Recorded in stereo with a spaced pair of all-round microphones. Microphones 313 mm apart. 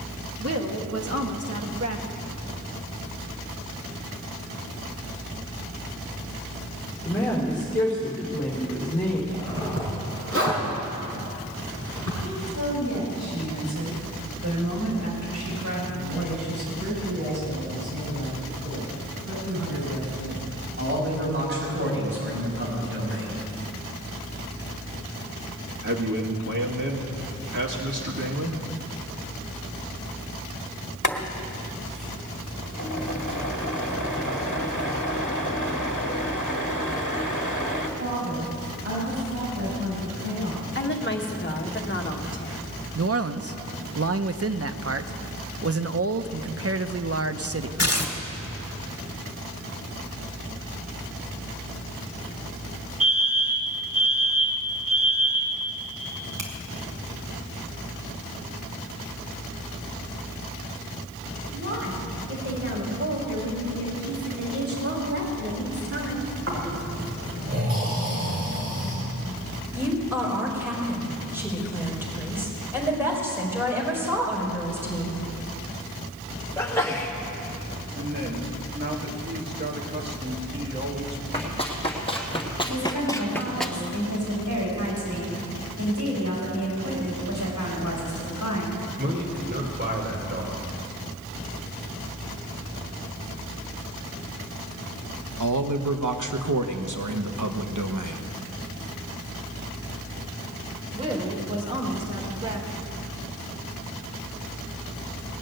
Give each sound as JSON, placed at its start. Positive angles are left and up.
{"t": 0.4, "sound": "a woman speaking", "side_deg": -50, "distance_m": 1.4}
{"t": 7.0, "sound": "a woman speaking", "side_deg": 15, "distance_m": 3.0}
{"t": 9.3, "sound": "a zipper", "side_deg": -45, "distance_m": 5.5}
{"t": 12.2, "sound": "a woman speaking", "side_deg": -65, "distance_m": 6.0}
{"t": 15.9, "sound": "a man speaking", "side_deg": -85, "distance_m": 7.0}
{"t": 20.8, "sound": "a man speaking", "side_deg": -40, "distance_m": 6.5}
{"t": 25.8, "sound": "a man speaking", "side_deg": -75, "distance_m": 2.0}
{"t": 31.0, "sound": "boiling", "side_deg": 70, "distance_m": 1.4}
{"t": 38.0, "sound": "a woman speaking", "side_deg": -45, "distance_m": 6.0}
{"t": 40.8, "sound": "a woman speaking", "side_deg": 35, "distance_m": 1.7}
{"t": 43.0, "sound": "a man speaking", "side_deg": -50, "distance_m": 0.6}
{"t": 47.8, "sound": "tearing paper", "side_deg": 55, "distance_m": 1.7}
{"t": 53.0, "sound": "a fire alarm", "side_deg": -45, "distance_m": 2.0}
{"t": 56.4, "sound": "a finger snap", "side_deg": -75, "distance_m": 2.5}
{"t": 61.5, "sound": "a woman speaking", "side_deg": -45, "distance_m": 5.0}
{"t": 66.5, "sound": "snoring", "side_deg": -45, "distance_m": 5.5}
{"t": 69.7, "sound": "a woman speaking", "side_deg": -5, "distance_m": 4.0}
{"t": 76.6, "sound": "a sneeze", "side_deg": 10, "distance_m": 2.5}
{"t": 78.0, "sound": "a man speaking", "side_deg": -30, "distance_m": 2.0}
{"t": 81.3, "sound": "running footsteps", "side_deg": 20, "distance_m": 2.5}
{"t": 82.7, "sound": "a woman speaking", "side_deg": -70, "distance_m": 6.0}
{"t": 89.0, "sound": "a man speaking", "side_deg": -35, "distance_m": 3.5}
{"t": 95.4, "sound": "a man speaking", "side_deg": -70, "distance_m": 1.0}
{"t": 100.9, "sound": "a woman speaking", "side_deg": -20, "distance_m": 3.5}